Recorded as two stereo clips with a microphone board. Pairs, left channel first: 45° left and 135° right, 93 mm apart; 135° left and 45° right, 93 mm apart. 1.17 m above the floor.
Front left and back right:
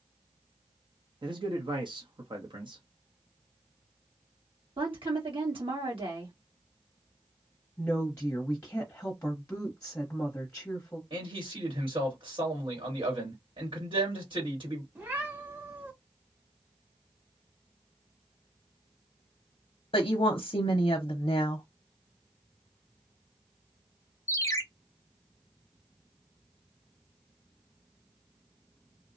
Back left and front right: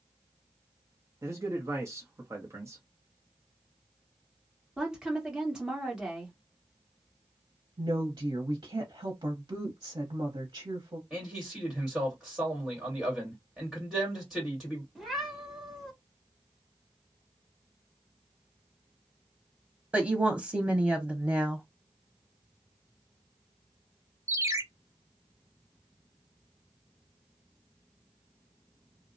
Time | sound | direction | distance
1.2 | a man speaking | 105° right | 0.8 m
4.8 | a woman speaking | 125° right | 1.5 m
7.8 | a woman speaking | 20° right | 0.8 m
11.1 | a man speaking | 125° right | 1.8 m
14.9 | a cat meowing | 135° right | 0.9 m
19.9 | a woman speaking | 30° left | 0.6 m
24.3 | a ringtone | 5° left | 0.6 m